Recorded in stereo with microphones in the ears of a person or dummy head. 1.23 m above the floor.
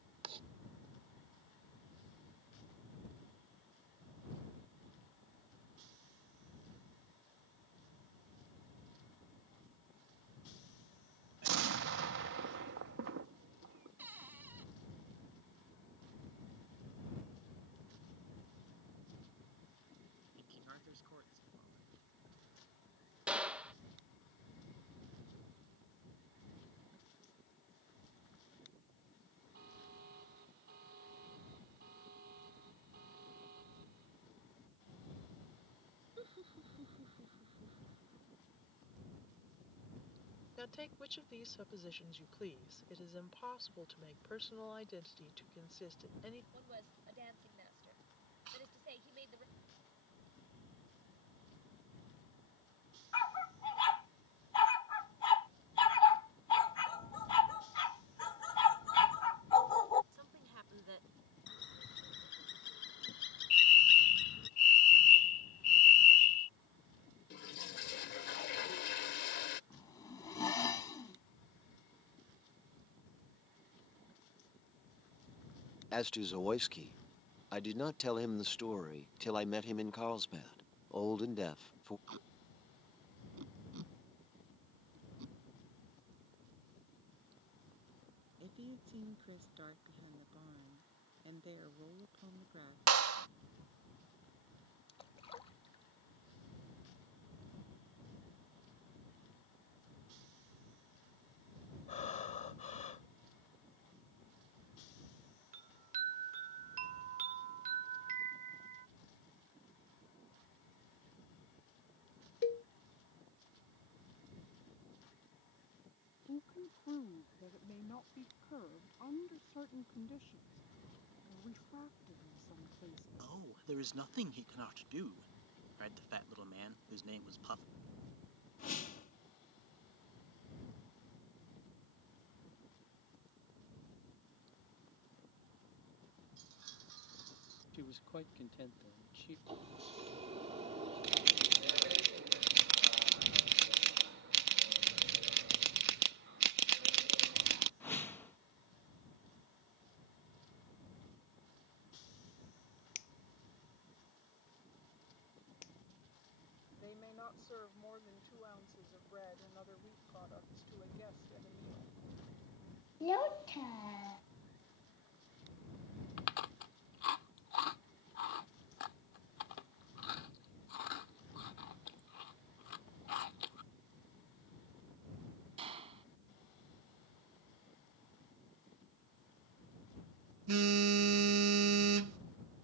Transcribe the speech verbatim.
Now take which of these suppositions you please. It is impossible to make personal identity to consist in any... One was a dancing master. That is to say, he made the... Something happened that... As to Zawoyski, I did not tell him the story till I met him in Carlsbad, old and deaf. For if he had seen Chris dart behind the barn, and there roll upon the grass... Who can prove that it may not be curved under certain conditions, or refracted in some places? Oh, there is nothing he cannot do, cried the fat little man, whose name was Puff. She was quite content then. She... They may not serve more than two ounces of bread and other wheat products to a guest at a meal. Lota.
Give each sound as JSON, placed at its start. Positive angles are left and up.
{"t": 0.2, "sound": "writing", "side_deg": -40}
{"t": 11.4, "sound": "an explosion", "side_deg": -55}
{"t": 14.0, "sound": "a cupboard door", "side_deg": -20}
{"t": 20.4, "sound": "a man speaking", "side_deg": -85}
{"t": 23.3, "sound": "a gunshot", "side_deg": -15}
{"t": 29.5, "sound": "a buzzer", "side_deg": -60}
{"t": 36.2, "sound": "laughter", "side_deg": -20}
{"t": 40.6, "sound": "a woman speaking", "side_deg": -5}
{"t": 46.5, "sound": "a woman speaking", "side_deg": -55}
{"t": 48.5, "sound": "tearing paper", "side_deg": -75}
{"t": 53.1, "sound": "a dog barking", "side_deg": 20}
{"t": 60.1, "sound": "a woman speaking", "side_deg": -70}
{"t": 61.5, "sound": "a bird", "side_deg": 70}
{"t": 63.5, "sound": "a fire alarm", "side_deg": 35}
{"t": 67.3, "sound": "a toilet flushing", "side_deg": 45}
{"t": 69.7, "sound": "a zipper", "side_deg": 10}
{"t": 75.9, "sound": "a man speaking", "side_deg": 10}
{"t": 82.1, "sound": "tape being pulled", "side_deg": -75}
{"t": 88.4, "sound": "a woman speaking", "side_deg": -20}
{"t": 92.9, "sound": "a clap", "side_deg": -80}
{"t": 94.9, "sound": "a splash", "side_deg": 40}
{"t": 101.9, "sound": "breathing", "side_deg": 50}
{"t": 105.5, "sound": "a chime", "side_deg": -35}
{"t": 112.4, "sound": "a cowbell", "side_deg": 50}
{"t": 116.3, "sound": "a woman speaking", "side_deg": 50}
{"t": 123.2, "sound": "a man speaking", "side_deg": -75}
{"t": 128.6, "sound": "a whoosh", "side_deg": 55}
{"t": 136.4, "sound": "a chime", "side_deg": -75}
{"t": 137.7, "sound": "a man speaking", "side_deg": 45}
{"t": 139.5, "sound": "a sliding door", "side_deg": -20}
{"t": 141.0, "sound": "a bell", "side_deg": -70}
{"t": 147.8, "sound": "a whoosh", "side_deg": 20}
{"t": 152.9, "sound": "a finger snap", "side_deg": 50}
{"t": 156.8, "sound": "a woman speaking", "side_deg": 30}
{"t": 163.0, "sound": "a child speaking", "side_deg": 10}
{"t": 166.2, "sound": "chewing", "side_deg": 50}
{"t": 175.6, "sound": "a gunshot", "side_deg": -40}
{"t": 180.5, "sound": "a phone buzzing", "side_deg": -80}